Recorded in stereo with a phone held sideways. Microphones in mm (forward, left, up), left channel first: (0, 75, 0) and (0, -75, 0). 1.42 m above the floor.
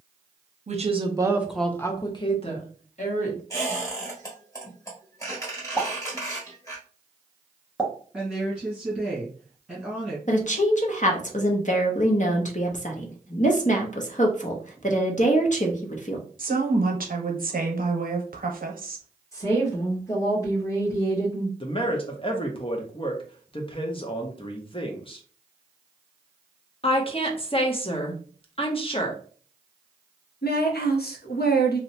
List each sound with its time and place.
0.7 s a woman speaking: 45° right (ahead or behind), 0.6 m; by 3.4 s 55° left (ahead or behind), 1.2 m
3.5 s a squeak: 20° left (ahead or behind), 2.0 m
5.8 s a pop: 5° right (ahead or behind), 0.7 m
8.1 s a woman speaking: 5° right (ahead or behind), 1.1 m
10.3 s a woman speaking: 50° left (ahead or behind), 0.6 m
16.4 s a woman speaking: 65° right (ahead or behind), 0.7 m
19.3 s a woman speaking: 20° left (ahead or behind), 1.0 m
21.6 s a man speaking: 35° left (ahead or behind), 0.5 m
26.8 s a woman speaking: 35° left (ahead or behind), 0.6 m
30.4 s a woman speaking: 80° left, 0.7 m